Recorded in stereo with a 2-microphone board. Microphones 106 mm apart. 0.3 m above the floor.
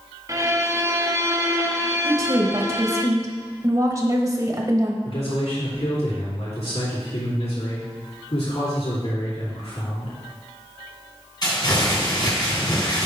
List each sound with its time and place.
0.3 s a violin: 35° right (ahead or behind), 0.8 m
2.0 s a woman speaking: 35° right (ahead or behind), 1.1 m
5.0 s a man speaking: 70° left (ahead or behind), 3 m
11.4 s crumpling: 45° left (ahead or behind), 2.5 m